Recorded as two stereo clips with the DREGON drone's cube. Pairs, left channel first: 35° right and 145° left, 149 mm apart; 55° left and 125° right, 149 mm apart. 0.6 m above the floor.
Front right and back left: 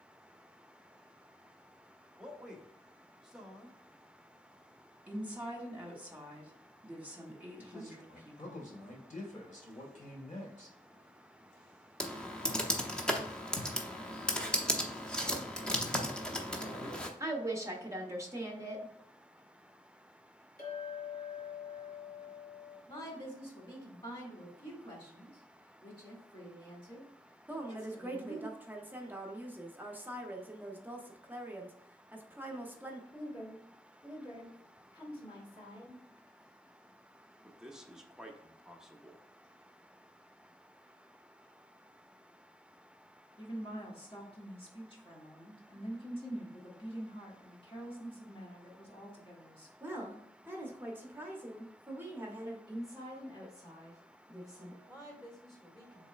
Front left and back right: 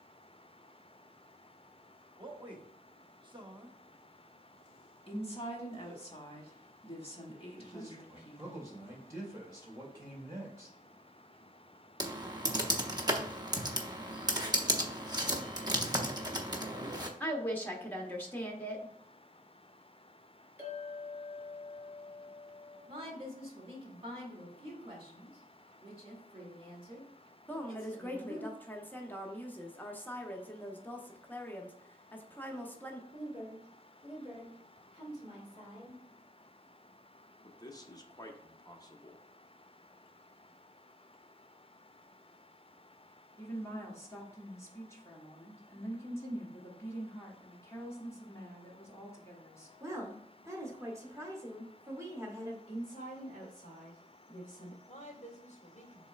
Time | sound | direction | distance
2.2 | a man speaking | 135° right | 0.9 m
5.1 | a woman speaking | 70° left | 1.2 m
7.6 | a man speaking | 60° right | 2 m
12.0 | typing on a keyboard | 110° right | 0.6 m
17.2 | a woman speaking | 115° left | 0.6 m
20.6 | a clink | 50° right | 2 m
22.9 | a woman speaking | 80° right | 1.8 m
27.5 | a woman speaking | 100° left | 0.6 m
33.1 | a woman speaking | 5° left | 1.8 m
37.4 | a man speaking | 65° left | 0.6 m
43.4 | a woman speaking | 5° right | 1.3 m
49.8 | a woman speaking | 160° right | 1.0 m
52.7 | a woman speaking | 25° left | 1.8 m
54.9 | a woman speaking | 25° left | 2 m